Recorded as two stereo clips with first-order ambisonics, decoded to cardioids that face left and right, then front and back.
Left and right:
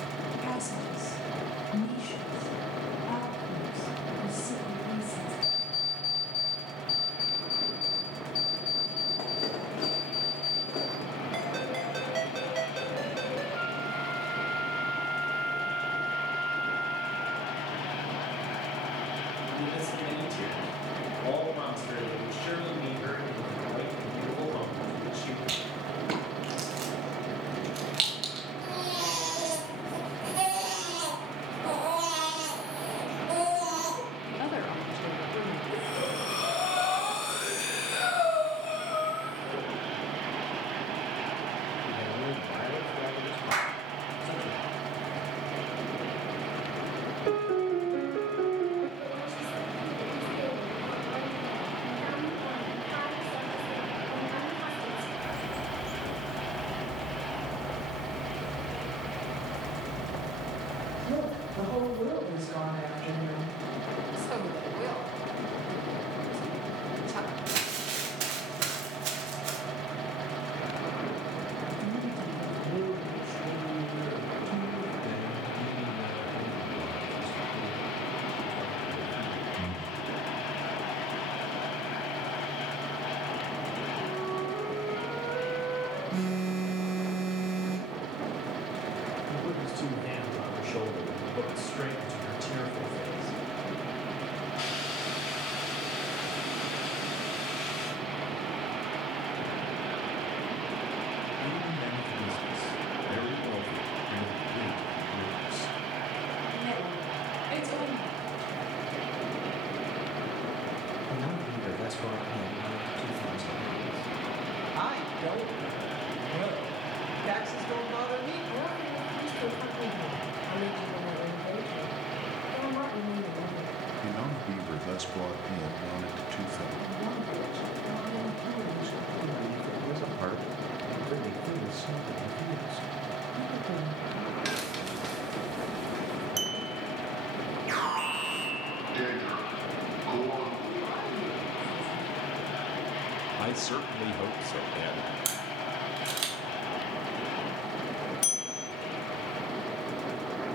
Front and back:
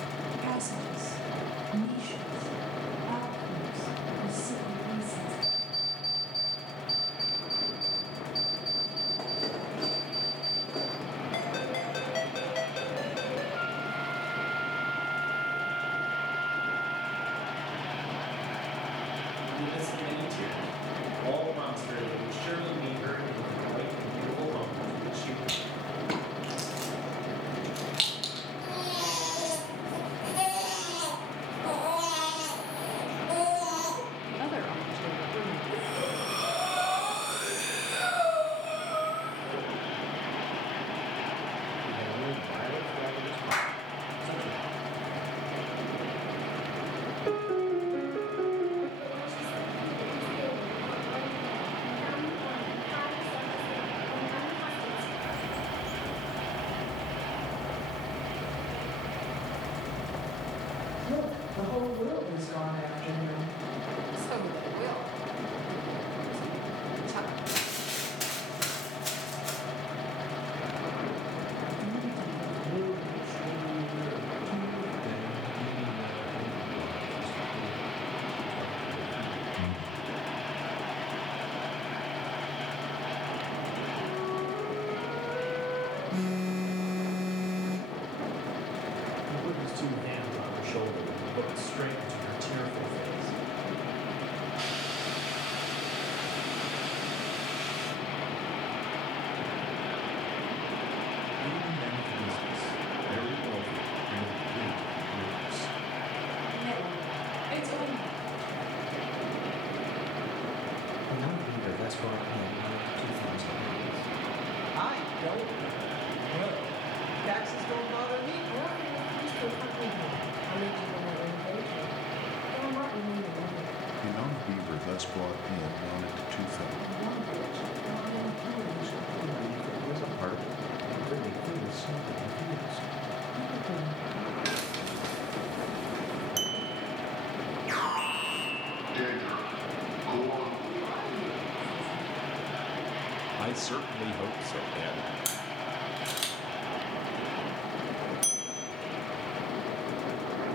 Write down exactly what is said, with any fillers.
passages, niches, alcoves, and secret places. All monster would surely meet her in her bright and beautiful home that she would. Other monster the whole world has gone after him. So they will. He put his two hands on her shoulder and looked straight into her tearful face. Even men of business, very wealthy and of great years. No, it's only. A non-leader that's brought in two thousand pounds. I don't know. Well, taxes don't bother me. Well, you still can't leave me. I'll leave you when they're engaged. Well, Martin, you know. The young beaver thus brought in wanted to two thousand. It was a heart, but they feel something confused. Danger. Go on. I certainly hope so, Dad.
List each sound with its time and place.
0.4 s a woman speaking: 175° left, 1.0 m; by 5.3 s 130° left, 3.5 m
5.4 s an alarm clock: 95° left, 1.5 m
11.3 s a ringtone: 30° right, 1.5 m
13.5 s a flute: 125° right, 2.5 m
19.5 s a man speaking: 130° left, 3 m
25.5 s a rattle: 115° right, 1.9 m
28.6 s a baby crying: 65° right, 4 m
34.3 s a woman speaking: 65° left, 0.9 m
35.7 s breathing: 100° left, 2.5 m
41.9 s a man speaking: 135° left, 1.3 m
43.5 s a clap: 60° right, 4.5 m
47.3 s a piano: 110° right, 0.6 m
49.0 s a woman speaking: 100° right, 3 m
55.2 s a bird: 60° left, 0.7 m
61.0 s a woman speaking: 60° right, 3 m
64.2 s a woman speaking: 150° right, 0.9 m
67.5 s crumpling: 95° right, 1.5 m
71.7 s a man speaking: 110° right, 2.0 m
75.0 s a man speaking: 85° left, 1.8 m
79.6 s breathing: 10° right, 1.2 m
84.0 s a flute: 95° right, 4.5 m
86.1 s a phone buzzing: 125° right, 1.0 m
89.3 s a man speaking: straight behind, 1.8 m
94.6 s a hiss: 115° left, 3.5 m
101.4 s a man speaking: 110° left, 0.9 m
106.5 s a woman speaking: 100° right, 3 m
111.1 s a man speaking: 25° left, 0.9 m
114.8 s a woman speaking: 135° right, 1.2 m
118.5 s a woman speaking: 75° left, 1.2 m
124.0 s a man speaking: 35° right, 0.7 m
126.8 s a woman speaking: 135° right, 1.6 m
128.4 s a man speaking: 70° right, 0.7 m
134.4 s a crack: 160° right, 1.1 m
136.4 s a clink: 140° right, 0.6 m
137.7 s an alarm: 110° right, 3 m
140.6 s a woman speaking: 90° left, 2.5 m
143.4 s a man speaking: 75° left, 0.6 m
145.2 s a camera shutter: 95° right, 1.3 m
148.2 s a bell: 105° left, 1.0 m